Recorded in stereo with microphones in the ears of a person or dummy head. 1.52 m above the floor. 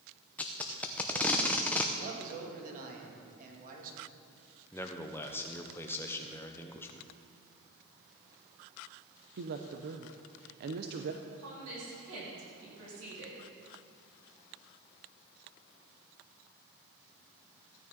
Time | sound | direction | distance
0.4 | tape being pulled | 10° left (ahead or behind) | 0.8 m
1.9 | a man speaking | 45° right (ahead or behind) | 2.5 m
4.7 | a man speaking | 15° left (ahead or behind) | 1.0 m
9.4 | a woman speaking | 60° right (ahead or behind) | 0.8 m
11.2 | a woman speaking | 75° right (ahead or behind) | 3.5 m